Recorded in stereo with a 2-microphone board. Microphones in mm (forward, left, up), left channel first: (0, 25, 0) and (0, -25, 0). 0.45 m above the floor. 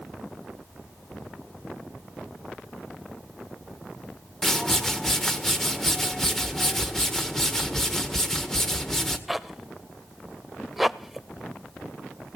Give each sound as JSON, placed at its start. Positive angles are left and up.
{"t": 4.4, "sound": "a whoosh", "side_deg": 5, "distance_m": 1.5}
{"t": 9.3, "sound": "a zipper", "side_deg": -5, "distance_m": 0.5}